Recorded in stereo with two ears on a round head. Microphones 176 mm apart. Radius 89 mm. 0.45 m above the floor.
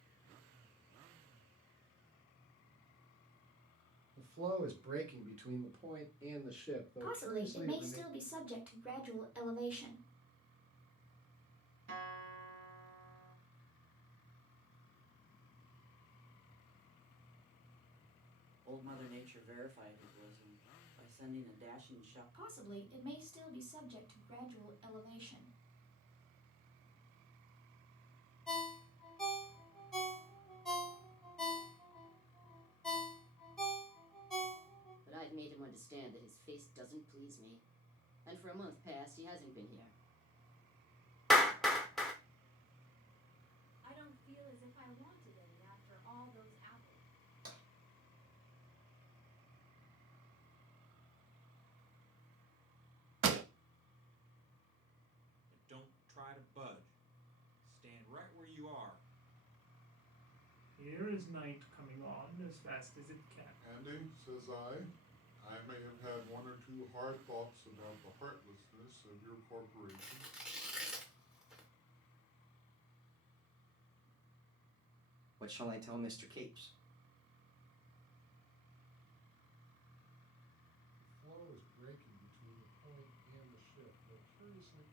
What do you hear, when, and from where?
4.2 s a man speaking: 50° right (ahead or behind), 1.5 m; by 8.0 s 25° left (ahead or behind), 1.3 m
7.0 s a woman speaking: 5° right (ahead or behind), 1.6 m
11.9 s a guitar: 60° right (ahead or behind), 1.7 m
18.6 s a man speaking: 35° right (ahead or behind), 1.1 m
22.3 s a woman speaking: 25° right (ahead or behind), 1.5 m
28.5 s a ringtone: centre (ahead or behind), 1.0 m
35.1 s a woman speaking: 10° right (ahead or behind), 0.9 m
41.3 s a clap: centre (ahead or behind), 0.9 m
43.8 s a woman speaking: 30° right (ahead or behind), 2 m
47.5 s tapping: 40° right (ahead or behind), 2.0 m
53.2 s a pop: 65° right (ahead or behind), 0.5 m
55.5 s a man speaking: 35° right (ahead or behind), 0.9 m
60.8 s a woman speaking: 45° right (ahead or behind), 1.3 m
63.6 s a man speaking: 15° right (ahead or behind), 1.6 m
69.9 s tearing paper: 5° right (ahead or behind), 1.0 m
75.4 s a man speaking: 20° right (ahead or behind), 0.9 m
81.0 s a man speaking: 40° right (ahead or behind), 2.5 m